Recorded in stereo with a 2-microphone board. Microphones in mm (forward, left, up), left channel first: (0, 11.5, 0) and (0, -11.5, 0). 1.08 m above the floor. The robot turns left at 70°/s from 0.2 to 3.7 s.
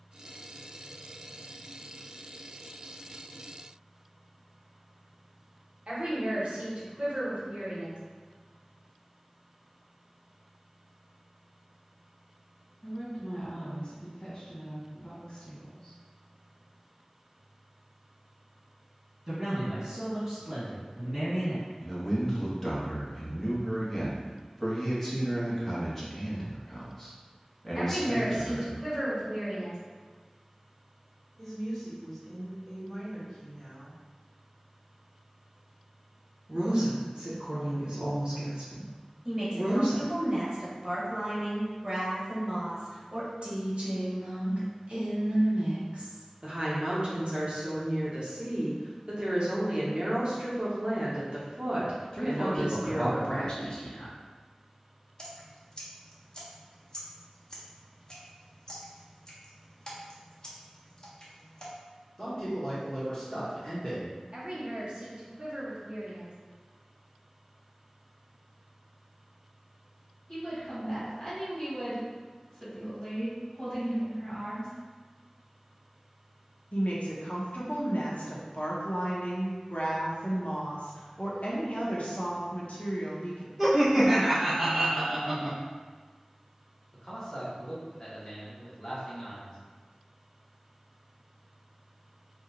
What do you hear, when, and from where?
5.9 s a woman speaking: 55° right (ahead or behind), 1.0 m
12.8 s a woman speaking: 35° left (ahead or behind), 1.7 m
19.3 s a man speaking: 25° right (ahead or behind), 1.7 m
21.8 s a man speaking: 15° left (ahead or behind), 0.9 m
27.8 s a woman speaking: 25° right (ahead or behind), 1.3 m
31.4 s a woman speaking: 5° right (ahead or behind), 1.3 m
36.5 s a woman speaking: 35° right (ahead or behind), 0.9 m
39.2 s a woman speaking: 25° right (ahead or behind), 1.0 m
43.4 s a woman speaking: 55° right (ahead or behind), 1.1 m
46.4 s a woman speaking: 40° right (ahead or behind), 0.9 m
52.1 s a man speaking: 35° left (ahead or behind), 0.7 m
55.2 s dripping: 30° left (ahead or behind), 0.6 m
62.2 s a man speaking: 25° left (ahead or behind), 1.2 m
64.3 s a woman speaking: 45° right (ahead or behind), 0.7 m
70.3 s a woman speaking: 35° left (ahead or behind), 1.7 m
76.7 s a woman speaking: 70° left (ahead or behind), 0.6 m
83.6 s laughter: 5° right (ahead or behind), 0.6 m
86.9 s a man speaking: 25° left (ahead or behind), 1.1 m